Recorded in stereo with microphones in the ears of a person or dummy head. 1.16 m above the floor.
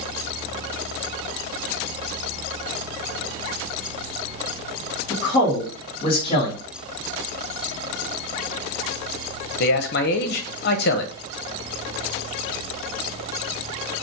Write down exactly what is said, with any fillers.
The cold was killing. They ask my age, I tell it.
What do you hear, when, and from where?
5.1 s a woman speaking: 25° left (ahead or behind), 2 m
9.6 s a man speaking: 50° left (ahead or behind), 0.8 m